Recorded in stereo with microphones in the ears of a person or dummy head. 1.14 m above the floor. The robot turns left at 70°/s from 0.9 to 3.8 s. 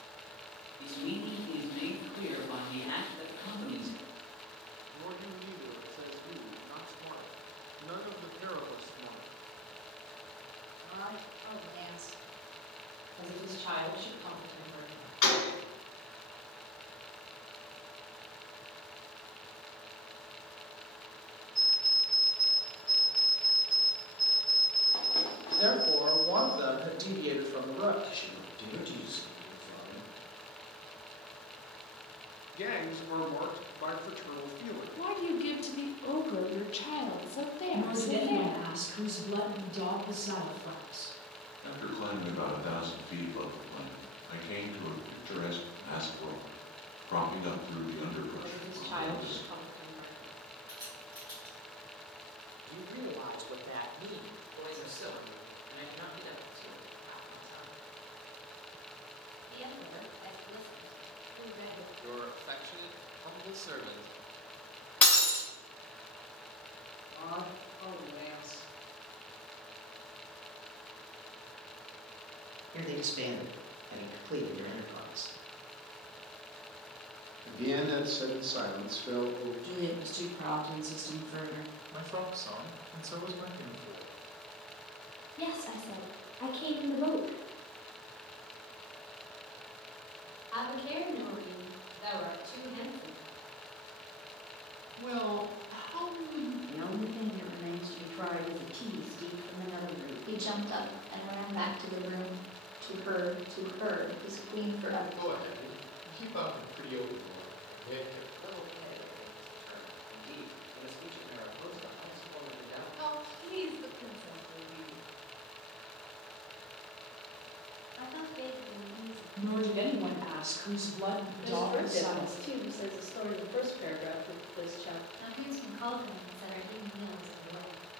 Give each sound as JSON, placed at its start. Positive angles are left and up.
{"t": 0.8, "sound": "a man speaking", "azimuth_deg": 155, "distance_m": 1.7}
{"t": 4.9, "sound": "a man speaking", "side_deg": -65, "distance_m": 0.6}
{"t": 10.8, "sound": "a woman speaking", "side_deg": -45, "distance_m": 0.7}
{"t": 13.2, "sound": "a woman speaking", "side_deg": -20, "distance_m": 1.0}
{"t": 15.2, "sound": "a gunshot", "side_deg": 60, "distance_m": 1.3}
{"t": 21.6, "sound": "an alarm clock", "side_deg": 25, "distance_m": 0.7}
{"t": 25.6, "sound": "a woman speaking", "side_deg": -20, "distance_m": 1.0}
{"t": 28.0, "sound": "a man speaking", "side_deg": 30, "distance_m": 1.2}
{"t": 32.5, "sound": "a man speaking", "side_deg": 45, "distance_m": 0.7}
{"t": 35.0, "sound": "a woman speaking", "side_deg": 40, "distance_m": 0.6}
{"t": 37.7, "sound": "a woman speaking", "side_deg": -65, "distance_m": 1.8}
{"t": 41.6, "sound": "a man speaking", "side_deg": 65, "distance_m": 1.0}
{"t": 48.4, "sound": "a woman speaking", "side_deg": -15, "distance_m": 0.7}
{"t": 50.7, "sound": "a crack", "side_deg": -25, "distance_m": 1.5}
{"t": 52.7, "sound": "a man speaking", "side_deg": -80, "distance_m": 0.7}
{"t": 54.5, "sound": "a man speaking", "side_deg": -50, "distance_m": 1.6}
{"t": 59.5, "sound": "a woman speaking", "side_deg": -80, "distance_m": 1.7}
{"t": 62.0, "sound": "a man speaking", "side_deg": -20, "distance_m": 0.5}
{"t": 65.0, "sound": "breaking glass", "side_deg": 10, "distance_m": 1.2}
{"t": 67.1, "sound": "a woman speaking", "side_deg": 30, "distance_m": 1.0}
{"t": 72.7, "sound": "a man speaking", "side_deg": -45, "distance_m": 1.2}
{"t": 77.5, "sound": "a man speaking", "side_deg": -30, "distance_m": 1.1}
{"t": 79.6, "sound": "a woman speaking", "side_deg": -65, "distance_m": 0.9}
{"t": 81.9, "sound": "a man speaking", "side_deg": -15, "distance_m": 0.8}
{"t": 85.4, "sound": "a woman speaking", "side_deg": 15, "distance_m": 0.8}
{"t": 90.5, "sound": "a woman speaking", "side_deg": -5, "distance_m": 1.4}
{"t": 95.0, "sound": "a woman speaking", "side_deg": -80, "distance_m": 1.1}
{"t": 96.7, "sound": "a woman speaking", "side_deg": -5, "distance_m": 0.5}
{"t": 100.3, "sound": "a woman speaking", "side_deg": -85, "distance_m": 1.7}
{"t": 105.2, "sound": "a man speaking", "side_deg": 55, "distance_m": 1.2}
{"t": 108.4, "sound": "a man speaking", "side_deg": -60, "distance_m": 1.5}
{"t": 113.0, "sound": "a woman speaking", "side_deg": -5, "distance_m": 1.3}
{"t": 118.0, "sound": "a woman speaking", "side_deg": 55, "distance_m": 1.4}
{"t": 119.4, "sound": "a woman speaking", "side_deg": -10, "distance_m": 0.6}
{"t": 121.4, "sound": "a woman speaking", "side_deg": 45, "distance_m": 0.8}
{"t": 125.2, "sound": "a woman speaking", "side_deg": -50, "distance_m": 1.5}